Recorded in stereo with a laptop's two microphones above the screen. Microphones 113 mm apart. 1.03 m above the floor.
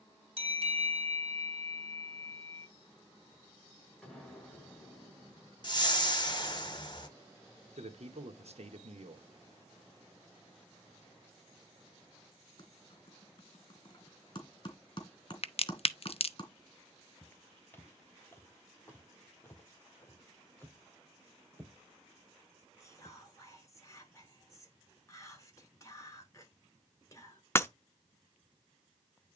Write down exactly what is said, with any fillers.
To the people of the state of New York. It always happens after dark.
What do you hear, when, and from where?
0.4 s a bell: 55° right (ahead or behind), 2 m
4.0 s an explosion: 10° left (ahead or behind), 6 m
5.6 s a whoosh: 40° left (ahead or behind), 1.0 m
7.8 s a man speaking: 65° right (ahead or behind), 1.5 m
12.6 s typing on a keyboard: 40° left (ahead or behind), 2.5 m
15.4 s a crack: 55° left (ahead or behind), 0.5 m
17.2 s footsteps: 20° left (ahead or behind), 1.3 m
22.8 s whispering: 25° left (ahead or behind), 3 m
27.6 s breaking glass: 20° left (ahead or behind), 0.7 m